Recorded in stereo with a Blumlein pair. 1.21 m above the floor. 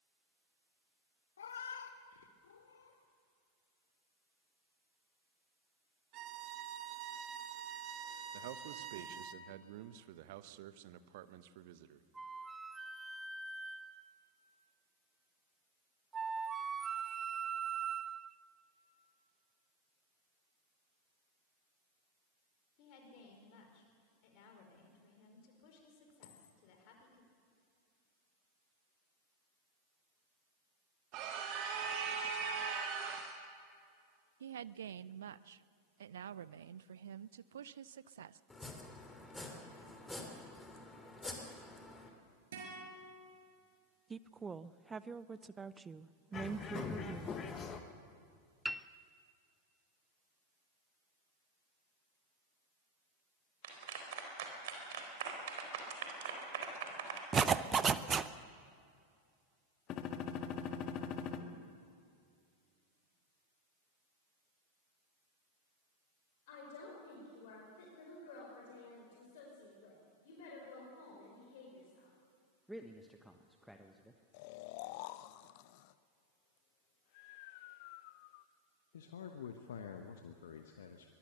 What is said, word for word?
The house was spacious and had rooms for the house serfs and apartments for visitors. He had gained much. It now remained for him to push his success to the happy He had gained much. It now remained for him to push his success. Keep cool. Have your wits about you. Name through your ears. Really, Mister Collins, cried Elizabeth. His hardwood fire to Murray's hedge.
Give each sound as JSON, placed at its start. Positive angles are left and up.
{"t": 1.4, "sound": "a cat meowing", "azimuth_deg": 65, "distance_m": 1.1}
{"t": 6.1, "sound": "a violin", "azimuth_deg": -35, "distance_m": 1.2}
{"t": 8.3, "sound": "a man speaking", "azimuth_deg": -50, "distance_m": 1.0}
{"t": 12.1, "sound": "a flute", "azimuth_deg": -10, "distance_m": 1.3}
{"t": 16.1, "sound": "a flute", "azimuth_deg": -20, "distance_m": 0.6}
{"t": 22.8, "sound": "a woman speaking", "azimuth_deg": 45, "distance_m": 5.0}
{"t": 26.2, "sound": "a dropped coin", "azimuth_deg": 50, "distance_m": 2.0}
{"t": 31.1, "sound": "a scream", "azimuth_deg": -40, "distance_m": 1.6}
{"t": 34.4, "sound": "a woman speaking", "azimuth_deg": -65, "distance_m": 0.5}
{"t": 38.5, "sound": "chopping", "azimuth_deg": 15, "distance_m": 3.0}
{"t": 42.5, "sound": "a guitar", "azimuth_deg": -65, "distance_m": 5.5}
{"t": 44.1, "sound": "a woman speaking", "azimuth_deg": -15, "distance_m": 0.6}
{"t": 46.3, "sound": "a bird", "azimuth_deg": 25, "distance_m": 1.7}
{"t": 48.6, "sound": "a piano", "azimuth_deg": 0, "distance_m": 0.6}
{"t": 53.6, "sound": "a clap", "azimuth_deg": -55, "distance_m": 4.0}
{"t": 57.3, "sound": "a zipper", "azimuth_deg": -20, "distance_m": 0.7}
{"t": 59.9, "sound": "a gunshot", "azimuth_deg": 35, "distance_m": 1.6}
{"t": 66.5, "sound": "a woman speaking", "azimuth_deg": 55, "distance_m": 5.0}
{"t": 72.7, "sound": "a man speaking", "azimuth_deg": 0, "distance_m": 1.2}
{"t": 74.3, "sound": "snoring", "azimuth_deg": 45, "distance_m": 0.6}
{"t": 78.9, "sound": "a man speaking", "azimuth_deg": 60, "distance_m": 1.1}